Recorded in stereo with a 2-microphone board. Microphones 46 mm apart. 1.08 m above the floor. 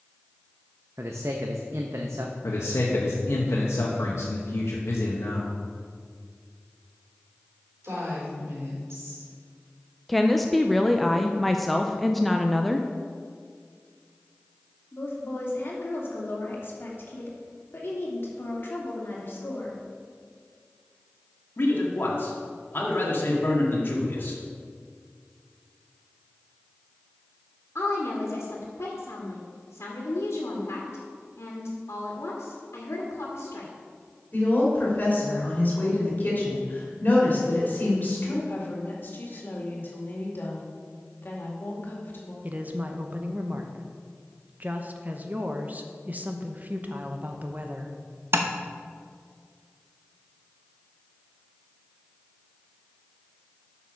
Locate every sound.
1.0 s a man speaking: 80° right, 0.7 m
2.4 s a man speaking: 75° left (ahead or behind), 1.2 m
7.8 s a woman speaking: 70° right (ahead or behind), 4 m
10.1 s a woman speaking: centre (ahead or behind), 0.5 m
14.9 s a woman speaking: 50° left (ahead or behind), 2.5 m
21.6 s a man speaking: 45° left (ahead or behind), 1.8 m
27.8 s a woman speaking: 85° left, 1.9 m
34.3 s a woman speaking: 40° left (ahead or behind), 3.5 m
38.5 s a woman speaking: 45° left (ahead or behind), 2 m
42.4 s a woman speaking: 35° right (ahead or behind), 0.9 m
48.3 s tapping: 60° right (ahead or behind), 0.8 m